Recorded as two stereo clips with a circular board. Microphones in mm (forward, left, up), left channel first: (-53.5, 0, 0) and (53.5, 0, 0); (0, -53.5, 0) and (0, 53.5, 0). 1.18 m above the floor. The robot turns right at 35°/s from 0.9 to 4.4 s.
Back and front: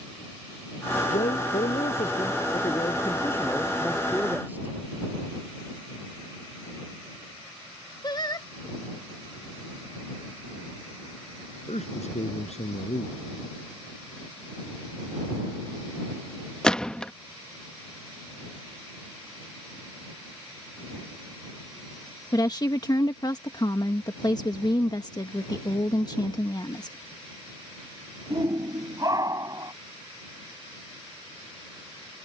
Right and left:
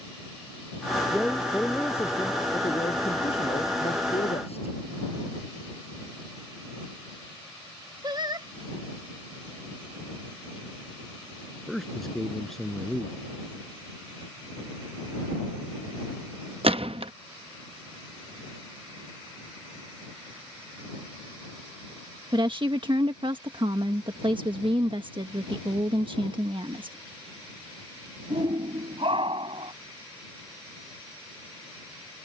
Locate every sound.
1.1 s a man speaking: 170° left; by 4.8 s 75° right
8.0 s singing: 135° left
11.7 s a man speaking: straight behind
16.6 s a gunshot: 100° left
22.3 s a woman speaking: 130° left
28.3 s a shout: 55° left